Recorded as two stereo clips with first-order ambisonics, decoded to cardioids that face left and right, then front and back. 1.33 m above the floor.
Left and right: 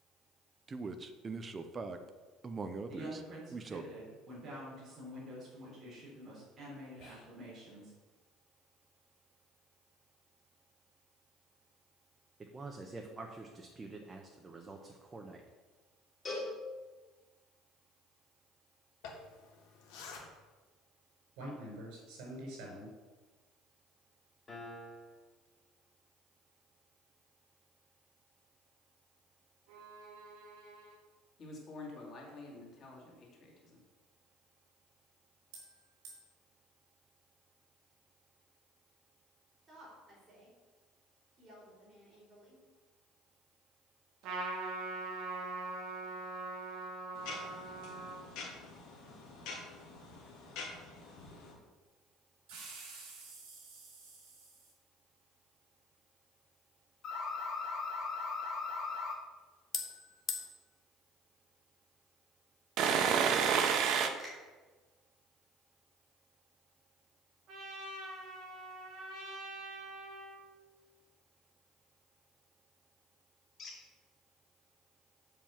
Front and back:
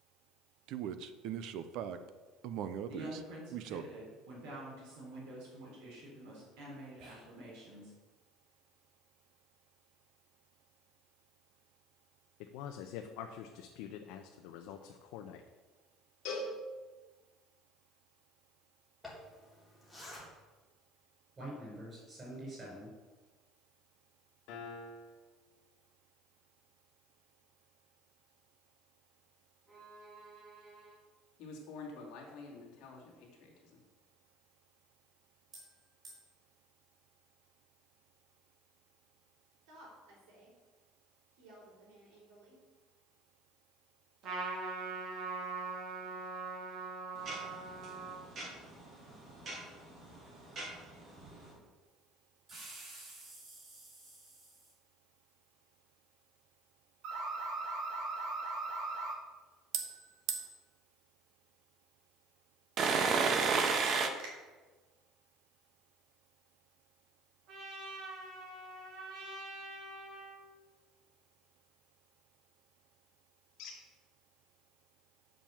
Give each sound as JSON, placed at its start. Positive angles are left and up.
{"t": 0.7, "sound": "a man speaking", "azimuth_deg": -160, "distance_m": 0.6}
{"t": 2.9, "sound": "a woman speaking", "azimuth_deg": -160, "distance_m": 4.0}
{"t": 7.0, "sound": "whispering", "azimuth_deg": 140, "distance_m": 1.7}
{"t": 12.4, "sound": "a man speaking", "azimuth_deg": -15, "distance_m": 0.7}
{"t": 16.2, "sound": "a cowbell", "azimuth_deg": 25, "distance_m": 2.5}
{"t": 19.0, "sound": "a zipper", "azimuth_deg": 90, "distance_m": 2.0}
{"t": 21.4, "sound": "a man speaking", "azimuth_deg": -110, "distance_m": 5.0}
{"t": 24.5, "sound": "a piano", "azimuth_deg": 20, "distance_m": 1.6}
{"t": 29.7, "sound": "a violin", "azimuth_deg": -115, "distance_m": 2.5}
{"t": 31.4, "sound": "a man speaking", "azimuth_deg": 35, "distance_m": 2.5}
{"t": 35.5, "sound": "a bell", "azimuth_deg": -115, "distance_m": 4.5}
{"t": 39.7, "sound": "a woman speaking", "azimuth_deg": -165, "distance_m": 5.0}
{"t": 44.2, "sound": "a trumpet", "azimuth_deg": -130, "distance_m": 2.0}
{"t": 47.1, "sound": "ticking", "azimuth_deg": 120, "distance_m": 2.5}
{"t": 52.5, "sound": "a hiss", "azimuth_deg": -115, "distance_m": 4.5}
{"t": 57.0, "sound": "an alarm", "azimuth_deg": 145, "distance_m": 2.0}
{"t": 59.7, "sound": "a bell", "azimuth_deg": 150, "distance_m": 0.9}
{"t": 62.8, "sound": "sawing", "azimuth_deg": -125, "distance_m": 0.8}
{"t": 64.2, "sound": "a finger snap", "azimuth_deg": -175, "distance_m": 4.0}
{"t": 67.5, "sound": "a trumpet", "azimuth_deg": -135, "distance_m": 3.0}
{"t": 73.6, "sound": "a squeak", "azimuth_deg": 35, "distance_m": 2.0}